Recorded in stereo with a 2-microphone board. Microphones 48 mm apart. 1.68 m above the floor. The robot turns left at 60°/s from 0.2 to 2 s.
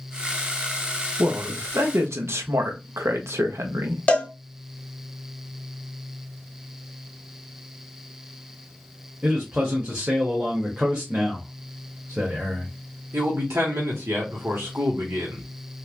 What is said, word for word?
Well, that isn't smart, cried Sir Henry. It is pleasant to sail along the coast now, said Eric. It will be ten minutes yet before school begins.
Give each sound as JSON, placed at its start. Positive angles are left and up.
{"t": 1.2, "sound": "a man speaking", "azimuth_deg": -55, "distance_m": 0.7}
{"t": 4.1, "sound": "a cowbell", "side_deg": 30, "distance_m": 0.9}
{"t": 9.2, "sound": "a man speaking", "side_deg": -25, "distance_m": 0.8}
{"t": 13.1, "sound": "a man speaking", "side_deg": -65, "distance_m": 1.1}